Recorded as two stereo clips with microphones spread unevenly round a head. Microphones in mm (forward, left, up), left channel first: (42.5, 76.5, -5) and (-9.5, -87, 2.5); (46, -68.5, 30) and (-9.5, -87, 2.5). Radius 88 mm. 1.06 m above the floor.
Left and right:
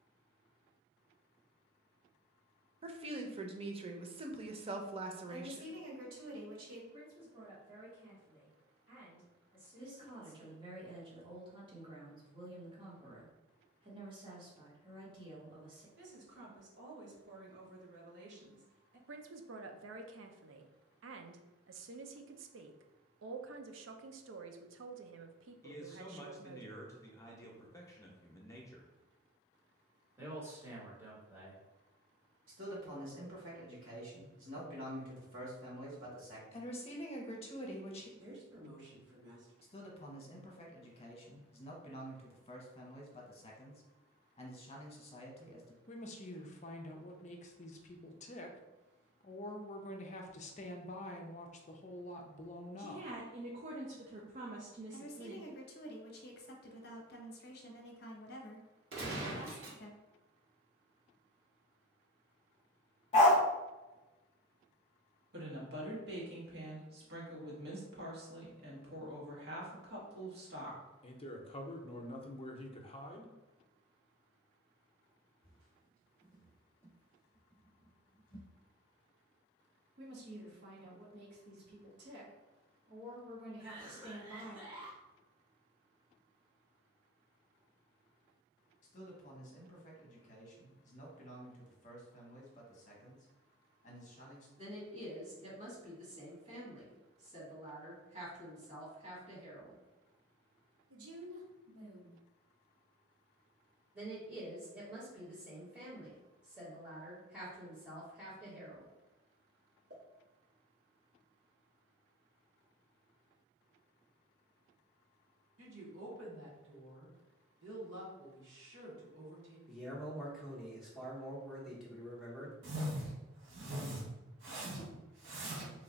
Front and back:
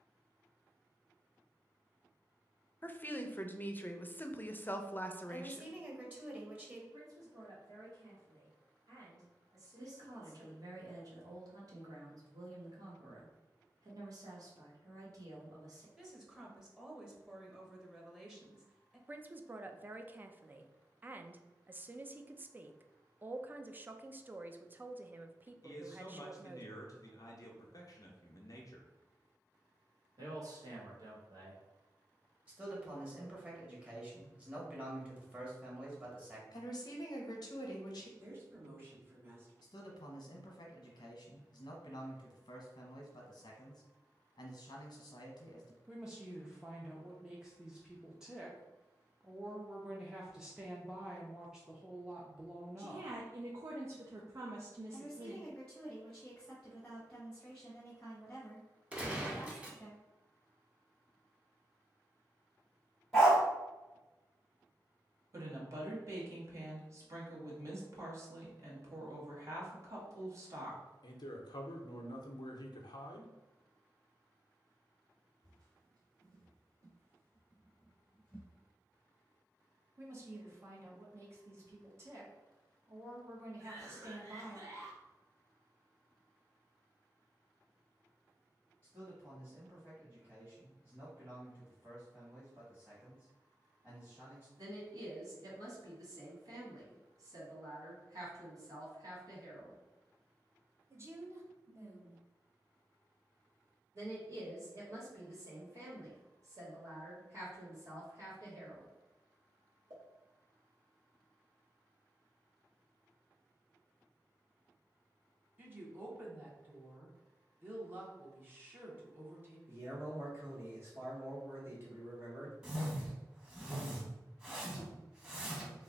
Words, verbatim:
Her feeling for Dmitri was simply a self-laceration. And receiving a gratuity which he... Fritz was brought up very carefully, and as this cottage on the very edge of the old hunting grounds of William the Conqueror had never satisfied her ideal of a saint. Missus Crump is always poring over the Revelations. And Fritz was brought up very carefully, and as soon as he could speak, all kinds of shocking stories were told to him of people who had short motive. He is so much nearer to the ideal perfection of human nature. They all stammer, don't they? Stood upon his imperfect education, is not belonging to the first families but the second. And receiving a gratuity which he... There's promotion for master. Stood upon his imperfect education, is not belonging to the first families but the seconds, and his shining society is the... We must either find out what makes these people tick, or we're going to have to stand by and watch the whole lot blown up. She had, in accordance with her promise to Missus And receiving Lee, a gratuity which he accepted without demonstration of any kind whatever. Put in a buttered baking pan, sprinkle with minced parsley, and pour over half a cupful of stock. Ain't there a cupboard nor nothing where he could hide? We must either find out what makes these people tick, or we're going to have to stand by. Stood upon his imperfect education, is not belonging to the first families but the seconds, and his shining... Then it is, it must be the same family, said the latter, half to himself, half to Harold. The June moon. Then it is, it must be the same family, said the latter, half to himself, half to Harold. Should you open that door, ill luck will be sure to overtake you. Guillermo Marconi is far more worthy to be remembered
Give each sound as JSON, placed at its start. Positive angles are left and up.
{"t": 2.8, "sound": "a woman speaking", "azimuth_deg": -50, "distance_m": 0.6}
{"t": 5.3, "sound": "a woman speaking", "azimuth_deg": -100, "distance_m": 1.4}
{"t": 6.9, "sound": "a man speaking", "azimuth_deg": -170, "distance_m": 1.1}
{"t": 9.8, "sound": "a woman speaking", "azimuth_deg": -175, "distance_m": 1.1}
{"t": 16.0, "sound": "a woman speaking", "azimuth_deg": -95, "distance_m": 1.3}
{"t": 19.1, "sound": "a man speaking", "azimuth_deg": -115, "distance_m": 0.5}
{"t": 25.6, "sound": "a man speaking", "azimuth_deg": 20, "distance_m": 0.7}
{"t": 30.2, "sound": "a man speaking", "azimuth_deg": 175, "distance_m": 1.1}
{"t": 32.5, "sound": "a man speaking", "azimuth_deg": -110, "distance_m": 1.8}
{"t": 36.5, "sound": "a woman speaking", "azimuth_deg": 15, "distance_m": 0.8}
{"t": 38.2, "sound": "a woman speaking", "azimuth_deg": -130, "distance_m": 1.7}
{"t": 39.6, "sound": "a man speaking", "azimuth_deg": 20, "distance_m": 1.0}
{"t": 45.9, "sound": "a woman speaking", "azimuth_deg": 125, "distance_m": 0.5}
{"t": 52.8, "sound": "a woman speaking", "azimuth_deg": -160, "distance_m": 0.6}
{"t": 54.9, "sound": "a woman speaking", "azimuth_deg": 105, "distance_m": 0.7}
{"t": 58.9, "sound": "a gunshot", "azimuth_deg": -95, "distance_m": 1.5}
{"t": 63.1, "sound": "a dog barking", "azimuth_deg": 65, "distance_m": 0.8}
{"t": 65.3, "sound": "a woman speaking", "azimuth_deg": -145, "distance_m": 1.5}
{"t": 71.0, "sound": "a man speaking", "azimuth_deg": 20, "distance_m": 0.6}
{"t": 75.4, "sound": "footsteps", "azimuth_deg": -150, "distance_m": 1.6}
{"t": 80.0, "sound": "a woman speaking", "azimuth_deg": -140, "distance_m": 1.2}
{"t": 83.6, "sound": "a cough", "azimuth_deg": -165, "distance_m": 1.6}
{"t": 88.8, "sound": "a man speaking", "azimuth_deg": 125, "distance_m": 1.0}
{"t": 94.6, "sound": "a woman speaking", "azimuth_deg": -165, "distance_m": 1.6}
{"t": 100.9, "sound": "a woman speaking", "azimuth_deg": -120, "distance_m": 1.1}
{"t": 104.0, "sound": "a woman speaking", "azimuth_deg": 170, "distance_m": 1.3}
{"t": 109.9, "sound": "a pop", "azimuth_deg": -145, "distance_m": 1.4}
{"t": 115.6, "sound": "a woman speaking", "azimuth_deg": -120, "distance_m": 1.4}
{"t": 119.7, "sound": "a man speaking", "azimuth_deg": 165, "distance_m": 1.1}
{"t": 122.6, "sound": "a whoosh", "azimuth_deg": -95, "distance_m": 1.5}